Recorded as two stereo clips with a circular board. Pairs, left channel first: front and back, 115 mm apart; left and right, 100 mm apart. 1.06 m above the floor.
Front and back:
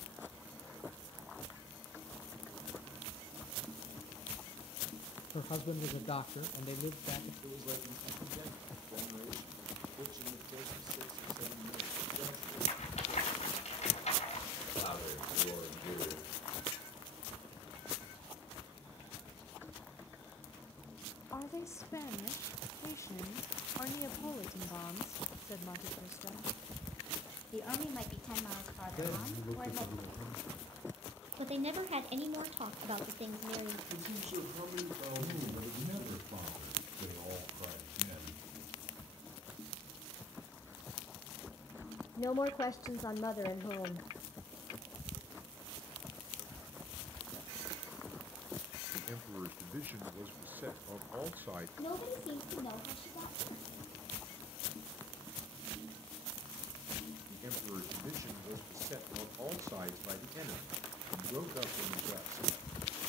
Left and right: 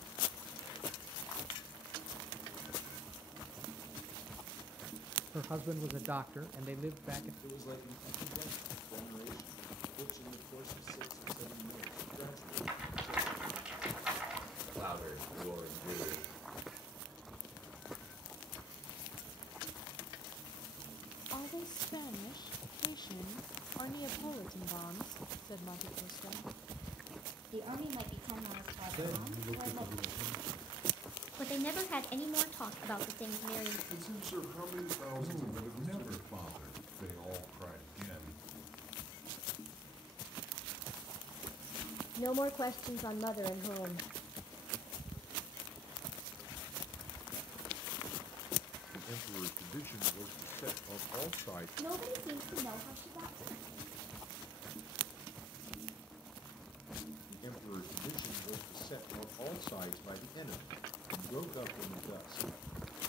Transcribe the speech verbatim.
Her husband was a doctor, and they lived back at... It was like an epidemic generation, which in the course of six or seven years, louder, roar, good. Are they Spanish, Haitian, or Neapolitan bombs? Said Monte Cristo. The army might be ten miles farther on, or it might be. But they never had any more talk about the things Mary... It seems so how many thousands of it never bothered. They all crashed in. No more questions on Mother and home. The Emperor's division was beset on all sides. Nobody seems to know how she got here. The Emperor's division was beset on all sides by the enemy. Broke up in the dust.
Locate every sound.
5.3 s a man speaking: 20° right, 0.5 m
7.4 s a man speaking: 135° left, 1.5 m
12.7 s a rattle: 10° right, 4 m
14.8 s a man speaking: 15° right, 2.5 m
21.3 s a woman speaking: 60° left, 0.5 m
27.5 s a woman speaking: 85° right, 1.6 m
28.9 s a man speaking: 50° right, 1.7 m
31.4 s a woman speaking: 160° left, 1.0 m
33.9 s a man speaking: straight behind, 1.8 m
35.2 s a man speaking: straight behind, 1.3 m
42.2 s a woman speaking: 50° left, 0.5 m
48.9 s a man speaking: 120° left, 0.6 m
51.8 s a woman speaking: 25° right, 0.9 m
57.3 s a man speaking: 120° left, 1.4 m